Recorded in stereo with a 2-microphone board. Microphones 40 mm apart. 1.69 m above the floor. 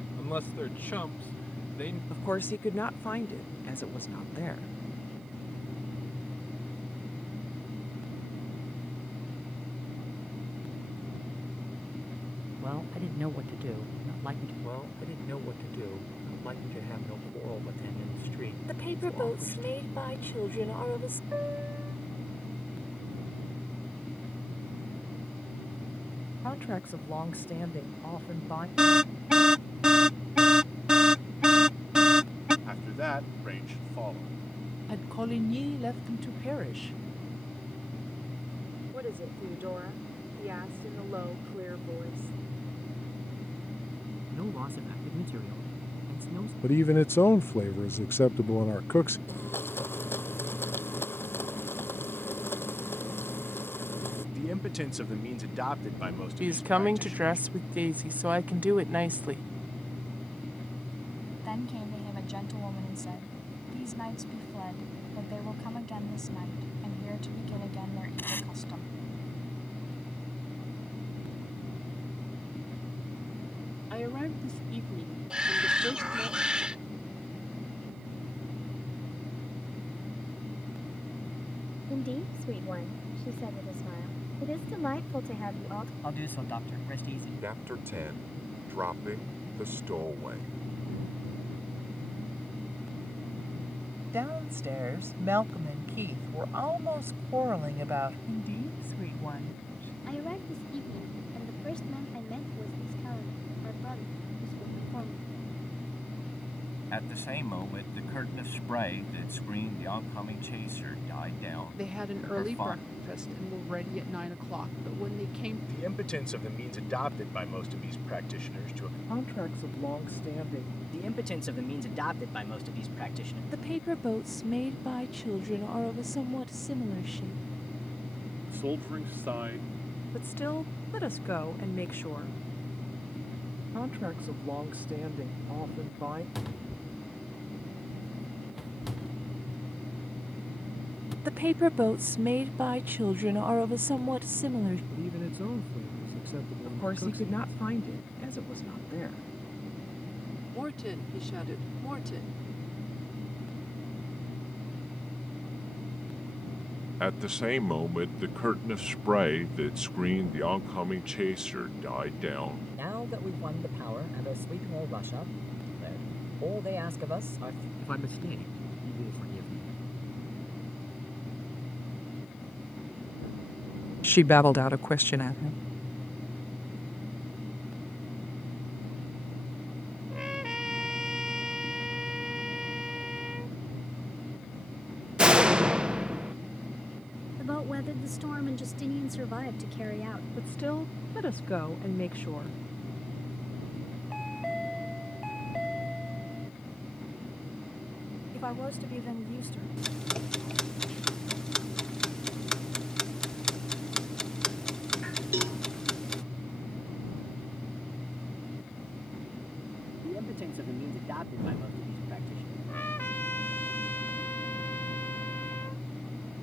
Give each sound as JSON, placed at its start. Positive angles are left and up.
{"t": 0.2, "sound": "a man speaking", "side_deg": 60}
{"t": 2.1, "sound": "a woman speaking", "side_deg": 60}
{"t": 12.6, "sound": "a man speaking", "side_deg": -45}
{"t": 14.6, "sound": "a man speaking", "side_deg": 65}
{"t": 18.7, "sound": "a woman speaking", "side_deg": 60}
{"t": 21.3, "sound": "a piano", "side_deg": -50}
{"t": 26.4, "sound": "a woman speaking", "side_deg": 55}
{"t": 28.8, "sound": "an alarm", "side_deg": -20}
{"t": 32.7, "sound": "a man speaking", "side_deg": 5}
{"t": 34.9, "sound": "a woman speaking", "side_deg": 0}
{"t": 38.9, "sound": "a woman speaking", "side_deg": -65}
{"t": 44.3, "sound": "a man speaking", "side_deg": -60}
{"t": 46.6, "sound": "a man speaking", "side_deg": 80}
{"t": 49.3, "sound": "a blender", "side_deg": 70}
{"t": 54.4, "sound": "a man speaking", "side_deg": -10}
{"t": 56.4, "sound": "a woman speaking", "side_deg": -45}
{"t": 61.4, "sound": "a woman speaking", "side_deg": 10}
{"t": 68.2, "sound": "tape being pulled", "side_deg": 60}
{"t": 73.9, "sound": "a woman speaking", "side_deg": 25}
{"t": 75.3, "sound": "a shout", "side_deg": -20}
{"t": 81.9, "sound": "a woman speaking", "side_deg": 35}
{"t": 86.0, "sound": "a man speaking", "side_deg": 50}
{"t": 87.4, "sound": "a man speaking", "side_deg": -75}
{"t": 94.1, "sound": "a woman speaking", "side_deg": -85}
{"t": 98.3, "sound": "a woman speaking", "side_deg": 60}
{"t": 100.1, "sound": "a woman speaking", "side_deg": 25}
{"t": 106.9, "sound": "a man speaking", "side_deg": 80}
{"t": 111.8, "sound": "a woman speaking", "side_deg": -20}
{"t": 115.7, "sound": "a man speaking", "side_deg": 25}
{"t": 119.1, "sound": "a woman speaking", "side_deg": 65}
{"t": 120.9, "sound": "a man speaking", "side_deg": 20}
{"t": 123.5, "sound": "a woman speaking", "side_deg": 5}
{"t": 128.5, "sound": "a man speaking", "side_deg": -65}
{"t": 130.1, "sound": "a woman speaking", "side_deg": 65}
{"t": 133.7, "sound": "a woman speaking", "side_deg": -45}
{"t": 136.3, "sound": "a cupboard door", "side_deg": -5}
{"t": 141.2, "sound": "a woman speaking", "side_deg": -60}
{"t": 144.9, "sound": "a man speaking", "side_deg": -50}
{"t": 146.7, "sound": "a woman speaking", "side_deg": 50}
{"t": 150.5, "sound": "a woman speaking", "side_deg": 15}
{"t": 157.0, "sound": "a man speaking", "side_deg": -15}
{"t": 162.8, "sound": "a man speaking", "side_deg": -75}
{"t": 167.8, "sound": "a man speaking", "side_deg": 35}
{"t": 174.0, "sound": "a woman speaking", "side_deg": 65}
{"t": 180.1, "sound": "a trumpet", "side_deg": -15}
{"t": 185.2, "sound": "a door slam", "side_deg": -25}
{"t": 187.4, "sound": "a woman speaking", "side_deg": 0}
{"t": 190.4, "sound": "a woman speaking", "side_deg": 45}
{"t": 194.1, "sound": "a chime", "side_deg": -5}
{"t": 198.3, "sound": "a woman speaking", "side_deg": 50}
{"t": 199.8, "sound": "ticking", "side_deg": 20}
{"t": 205.3, "sound": "a cowbell", "side_deg": -80}
{"t": 210.0, "sound": "a man speaking", "side_deg": -55}
{"t": 212.7, "sound": "a trumpet", "side_deg": 65}